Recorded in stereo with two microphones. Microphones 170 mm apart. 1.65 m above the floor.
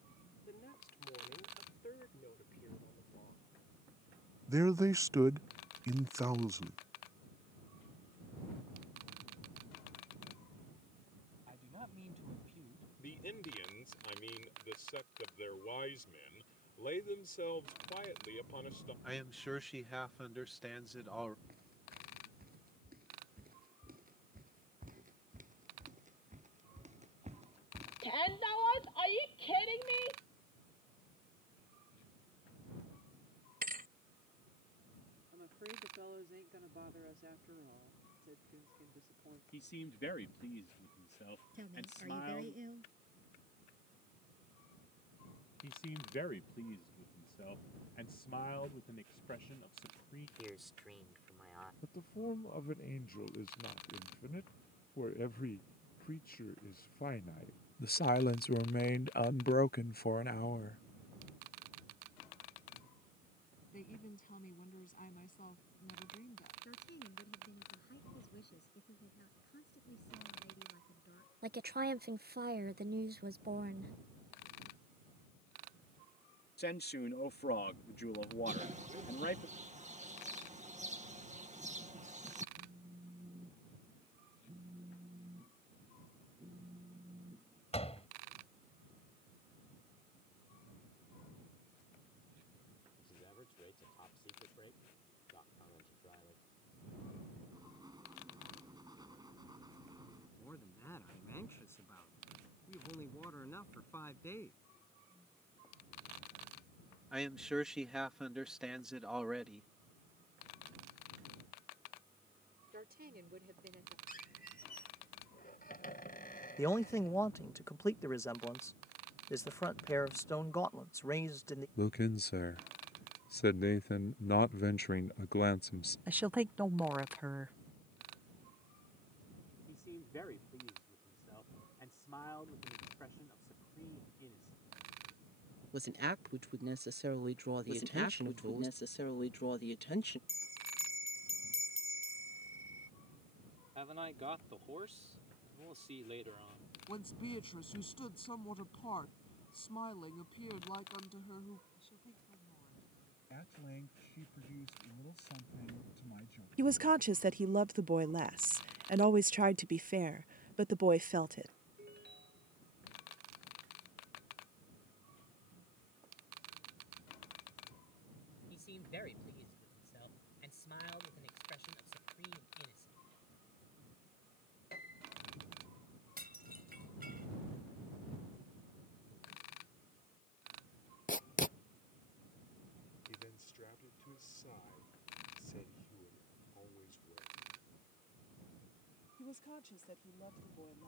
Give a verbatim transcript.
The next morning, a third note appeared on the block. There they stood in thousands. I do not mean to impute. The Indians, I mean the sect of their wise men, lay themselves quietly upon a stone. I am sure she half understands it all. Ten dollars? Are you kidding me? I'm afraid the fellows ain't gonna bother us after all, said Coonskin disappointed. He seemed very pleased with himself. Tell me, and smiled. Are you very ill? He seemed very pleased with himself and smiled with an expression of supreme... Tears streamed from my eye. But the form of an angel is not infinite, for every creature is finite. The silence remained unbroken for an hour. They even tell me wonders I myself never dreamed of. D'Artagnan would have been at the height of his wishes if he had not constantly seen the lady like a dark... Like a triumphing fire, the news was born. Send soon, O frog, the jewel of water, and ripe... Is average rates a top secret break? Doc commented dryly. More than that, I'm anxious about. We have only water enough for five days. I am sure she half understands it already. D'Artagnan would have been at the... The only thing wanting to complete the resemblance is the front pair of stone gauntlets raised in the... Look in, sir, said Nathan, not venturing a glance himself. I shall think no more of her. He seemed very pleased with himself and smiled with an expression of supreme innocence. Was an act which would necessarily draw the was attention of those... would necessarily draw the attention. Haven't I got the horse? We'll see later on. Whence Beatrice, who stood somewhat apart, smiling, appeared like unto her who... I shall think no more. At length she produced a little something to my joke. He was conscious that he loved the boy less, and always tried to be fair, but the boy felt it. Very pleased with himself and smiled with an expression of supreme innocence. He then strapped it to his side and said he would always wear it. He was conscious that he loved the boy less.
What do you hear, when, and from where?
0.5 s a woman speaking: 75° left (ahead or behind); by 3.4 s 60° left (ahead or behind)
4.5 s a man speaking: 15° right (ahead or behind)
11.5 s a man speaking: 40° right (ahead or behind)
13.0 s a man speaking: 60° left (ahead or behind)
19.0 s a man speaking: centre (ahead or behind)
21.4 s footsteps: 65° right (ahead or behind); by 29.0 s 30° right (ahead or behind)
28.0 s a shout: 30° left (ahead or behind)
33.6 s a thud: 60° right (ahead or behind)
35.3 s a woman speaking: 85° right
39.5 s a man speaking: 85° left
41.5 s a woman speaking: 50° right (ahead or behind)
45.6 s a man speaking: 65° left (ahead or behind)
50.4 s a man speaking: centre (ahead or behind)
51.8 s a man speaking: 60° left (ahead or behind)
57.8 s a woman speaking: 65° left (ahead or behind)
63.7 s a woman speaking: 55° left (ahead or behind)
66.7 s a woman speaking: 80° left
71.4 s a woman speaking: 70° right (ahead or behind)
76.6 s a man speaking: 70° left (ahead or behind)
78.5 s a bird: 45° right (ahead or behind)
82.5 s a phone buzzing: 35° right (ahead or behind)
87.7 s a door slam: 40° left (ahead or behind)
93.0 s a man speaking: 30° left (ahead or behind)
97.5 s writing: 20° right (ahead or behind)
100.4 s a man speaking: 15° left (ahead or behind)
107.1 s a man speaking: 5° right (ahead or behind)
112.7 s a woman speaking: 65° right (ahead or behind)
114.1 s a squeak: 60° left (ahead or behind)
116.6 s a man speaking: 15° left (ahead or behind)
121.8 s a man speaking: 70° left (ahead or behind)
126.1 s a woman speaking: 10° right (ahead or behind)
129.7 s a man speaking: 20° left (ahead or behind)
135.7 s a woman speaking: 75° right (ahead or behind)
137.7 s a woman speaking: 80° left
140.3 s a bell: 40° left (ahead or behind)
143.8 s a man speaking: 40° right (ahead or behind)
146.9 s a woman speaking: 30° left (ahead or behind)
151.8 s a woman speaking: 35° left (ahead or behind)
153.3 s a man speaking: 90° left
156.6 s a woman speaking: 55° right (ahead or behind)
161.8 s a ringtone: 75° right (ahead or behind)
168.5 s a man speaking: 75° left (ahead or behind)
174.7 s a piano: 65° left (ahead or behind)
176.2 s dishes clattering: 60° right (ahead or behind)
181.1 s writing: 50° left (ahead or behind)
183.1 s a man speaking: 50° left (ahead or behind)
189.2 s a woman speaking: 50° left (ahead or behind)